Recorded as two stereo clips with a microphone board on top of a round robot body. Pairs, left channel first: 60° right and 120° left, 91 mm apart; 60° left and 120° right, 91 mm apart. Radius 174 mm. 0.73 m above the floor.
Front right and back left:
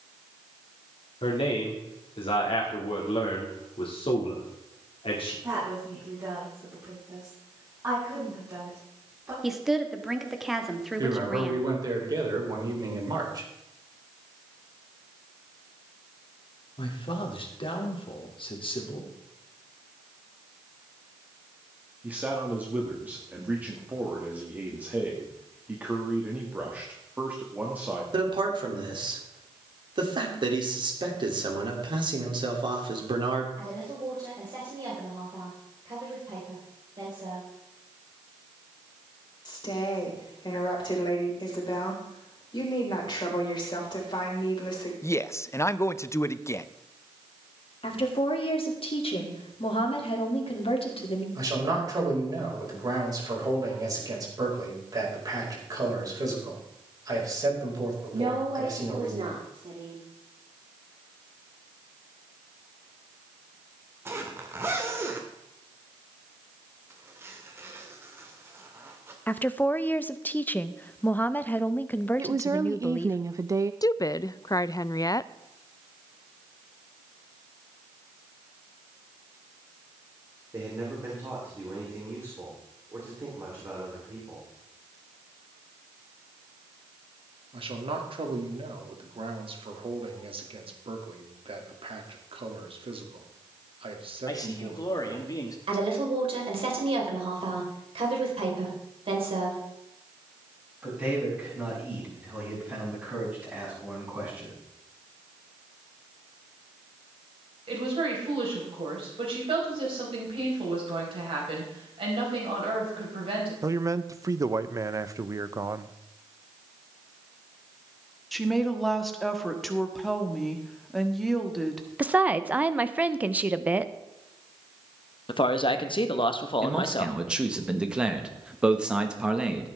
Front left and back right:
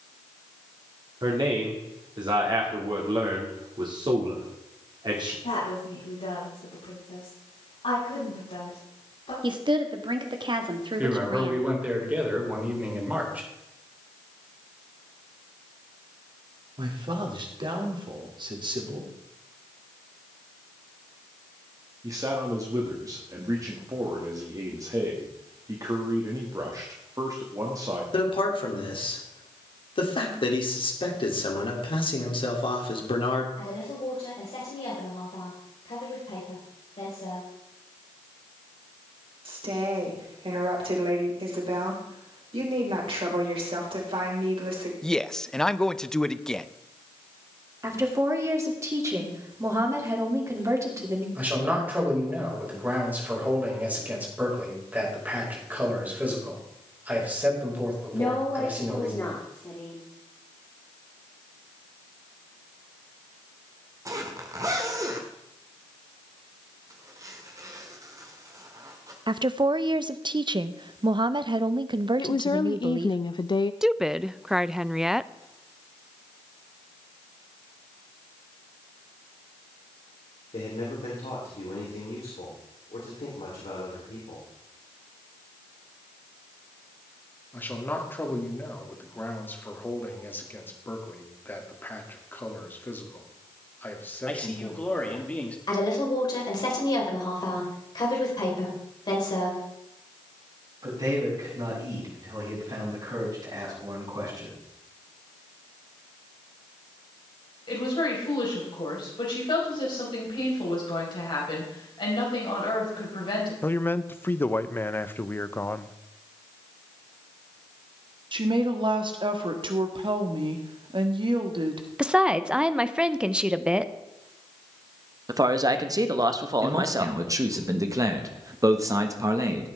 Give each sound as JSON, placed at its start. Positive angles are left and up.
{"t": 1.2, "sound": "a man speaking", "azimuth_deg": -80, "distance_m": 2.0}
{"t": 5.4, "sound": "a woman speaking", "azimuth_deg": 65, "distance_m": 8.0}
{"t": 9.4, "sound": "a woman speaking", "azimuth_deg": -155, "distance_m": 1.5}
{"t": 11.0, "sound": "a man speaking", "azimuth_deg": 165, "distance_m": 3.5}
{"t": 16.8, "sound": "a man speaking", "azimuth_deg": -85, "distance_m": 2.5}
{"t": 22.0, "sound": "a man speaking", "azimuth_deg": -170, "distance_m": 2.0}
{"t": 28.1, "sound": "a man speaking", "azimuth_deg": 85, "distance_m": 2.5}
{"t": 33.6, "sound": "a woman speaking", "azimuth_deg": 75, "distance_m": 4.5}
{"t": 39.5, "sound": "a woman speaking", "azimuth_deg": -100, "distance_m": 4.5}
{"t": 45.0, "sound": "a man speaking", "azimuth_deg": -20, "distance_m": 0.7}
{"t": 47.8, "sound": "a woman speaking", "azimuth_deg": -60, "distance_m": 2.5}
{"t": 51.4, "sound": "a man speaking", "azimuth_deg": 170, "distance_m": 5.0}
{"t": 58.1, "sound": "a woman speaking", "azimuth_deg": 120, "distance_m": 2.5}
{"t": 64.0, "sound": "a zipper", "azimuth_deg": -175, "distance_m": 1.6}
{"t": 69.3, "sound": "a woman speaking", "azimuth_deg": -130, "distance_m": 0.8}
{"t": 72.2, "sound": "a woman speaking", "azimuth_deg": 75, "distance_m": 0.5}
{"t": 73.8, "sound": "a woman speaking", "azimuth_deg": -35, "distance_m": 0.5}
{"t": 80.5, "sound": "a man speaking", "azimuth_deg": 60, "distance_m": 3.5}
{"t": 87.5, "sound": "a man speaking", "azimuth_deg": 130, "distance_m": 2.5}
{"t": 94.3, "sound": "a man speaking", "azimuth_deg": -15, "distance_m": 2.0}
{"t": 95.7, "sound": "a woman speaking", "azimuth_deg": 105, "distance_m": 4.0}
{"t": 100.8, "sound": "a man speaking", "azimuth_deg": -165, "distance_m": 6.5}
{"t": 107.7, "sound": "a woman speaking", "azimuth_deg": 95, "distance_m": 4.5}
{"t": 113.6, "sound": "a man speaking", "azimuth_deg": 110, "distance_m": 0.9}
{"t": 118.3, "sound": "a woman speaking", "azimuth_deg": -150, "distance_m": 1.5}
{"t": 122.0, "sound": "a woman speaking", "azimuth_deg": 175, "distance_m": 0.8}
{"t": 125.3, "sound": "a man speaking", "azimuth_deg": -75, "distance_m": 1.2}
{"t": 126.6, "sound": "a man speaking", "azimuth_deg": -165, "distance_m": 1.5}